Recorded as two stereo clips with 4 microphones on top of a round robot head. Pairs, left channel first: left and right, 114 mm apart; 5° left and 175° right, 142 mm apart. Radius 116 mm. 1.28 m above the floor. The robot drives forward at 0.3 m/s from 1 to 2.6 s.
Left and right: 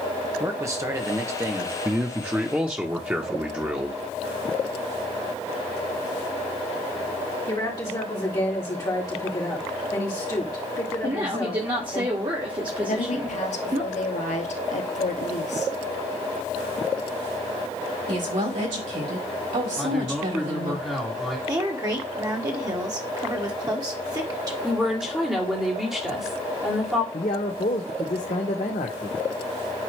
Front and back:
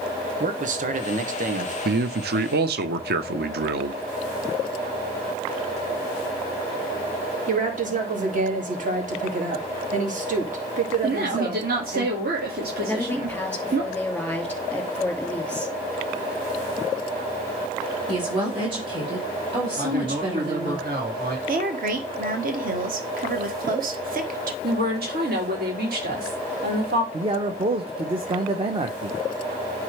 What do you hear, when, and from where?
0.4 s a man speaking: 155° right, 1.1 m; by 1.8 s 160° right, 1.3 m
1.9 s a man speaking: 165° right, 0.5 m; by 4.0 s 170° right, 0.7 m
7.5 s a woman speaking: 155° left, 2 m
11.0 s a woman speaking: 150° right, 2 m
12.8 s a woman speaking: 85° left, 2 m
18.1 s a woman speaking: 115° right, 4 m
19.8 s a man speaking: straight behind, 2.5 m
21.5 s a woman speaking: 150° right, 1.2 m
24.6 s a woman speaking: 175° right, 2.5 m
27.1 s a man speaking: 130° left, 0.7 m